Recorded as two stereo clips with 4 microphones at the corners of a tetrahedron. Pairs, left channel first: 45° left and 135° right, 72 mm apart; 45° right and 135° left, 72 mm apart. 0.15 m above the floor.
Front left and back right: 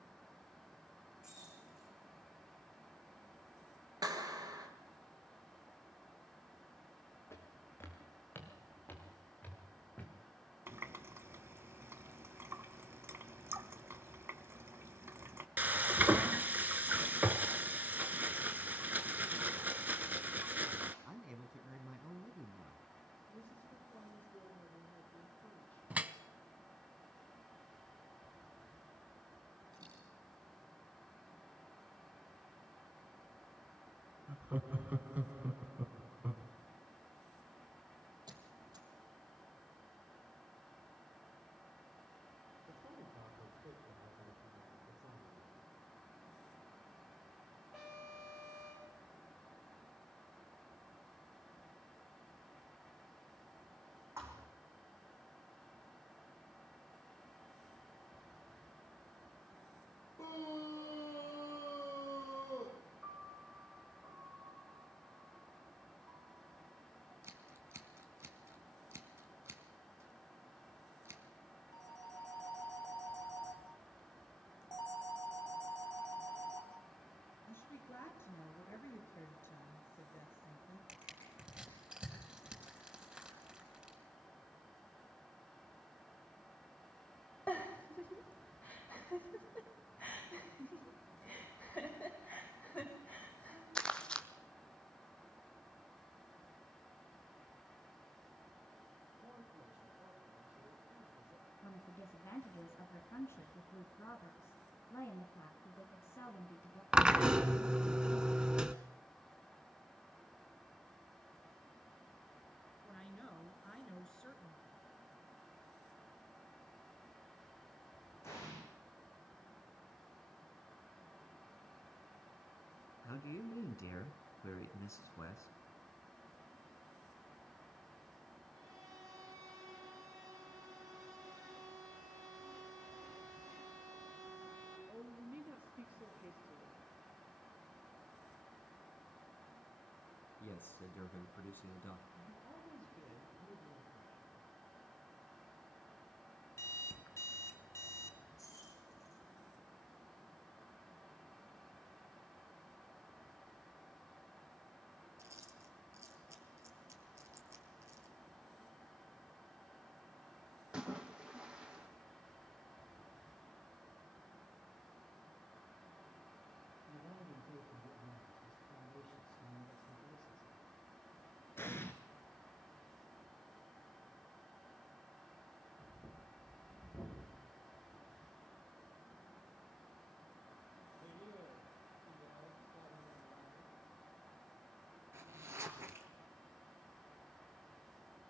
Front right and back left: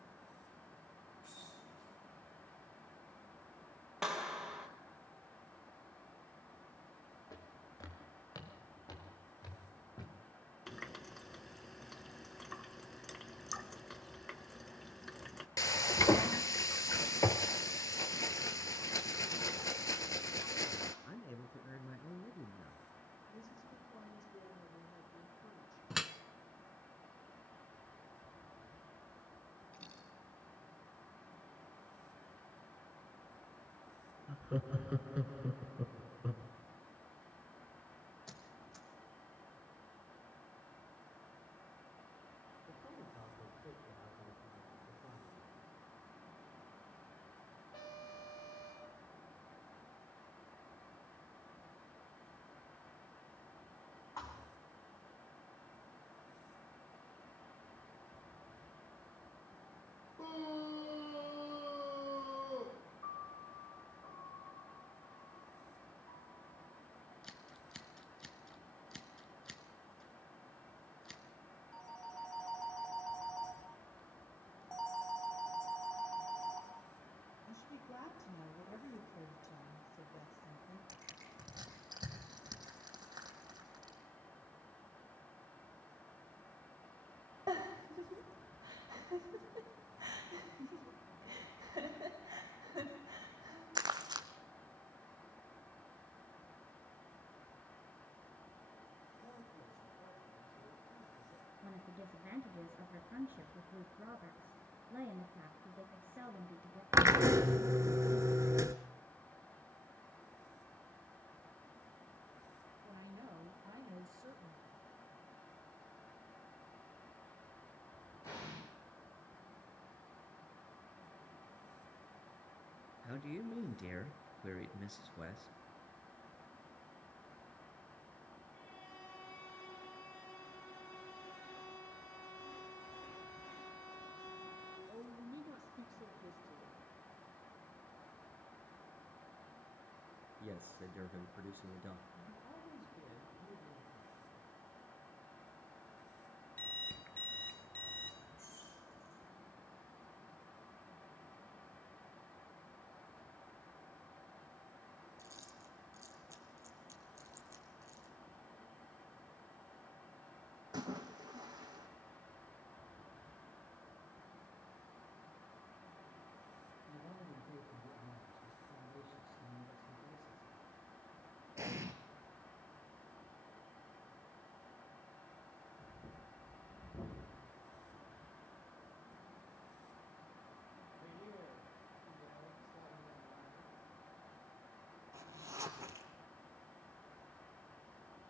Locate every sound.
1.2 s keys jangling: 55° right, 6.5 m
4.0 s a clap: 140° right, 3 m
7.3 s footsteps: 5° right, 5.5 m; by 10.1 s 25° right, 5.5 m
10.7 s a running tap: 130° right, 0.9 m
15.6 s frying: 75° right, 1.1 m
21.1 s a man speaking: 65° right, 1.3 m
23.3 s a woman speaking: 20° right, 5.5 m
25.9 s dripping: 150° right, 0.9 m
29.7 s a dropped coin: 115° right, 5 m
34.3 s laughter: 170° right, 1.2 m
38.3 s a squeak: 130° right, 3 m
42.7 s a man speaking: 110° right, 5 m
47.7 s an alarm: 55° right, 10 m
54.2 s a thud: 85° right, 3.5 m
60.2 s a scream: straight ahead, 6 m
63.0 s a piano: 60° right, 5 m
67.2 s scissors: 120° right, 1.7 m
71.7 s a phone ringing: 35° left, 3.5 m
77.4 s a woman speaking: 5° right, 3.5 m
80.9 s crushing: 150° left, 5 m
87.5 s a giggle: 115° left, 4.5 m
93.8 s crumpling: 120° left, 1.2 m
99.2 s a man speaking: 70° right, 6.5 m
101.6 s a woman speaking: 80° left, 1.5 m
106.9 s a drill: 150° left, 1.0 m
112.8 s a woman speaking: 125° left, 3 m
118.2 s an explosion: 5° right, 9.5 m
123.0 s a man speaking: 40° left, 1.6 m
128.5 s a violin: 105° right, 5 m
134.9 s a woman speaking: 160° left, 3.5 m
140.4 s a man speaking: 90° left, 1.4 m
142.1 s a man speaking: 25° right, 4.5 m
146.6 s an alarm clock: 15° left, 1.2 m
148.4 s keys jangling: 5° left, 6 m
155.2 s chewing: straight behind, 2 m
160.7 s a splash: 150° left, 3 m
166.9 s a man speaking: 35° right, 5 m
171.6 s an explosion: 95° left, 1.8 m
175.8 s breathing: 25° right, 9 m
181.0 s a man speaking: 20° right, 5.5 m
185.1 s a zipper: 175° left, 2.5 m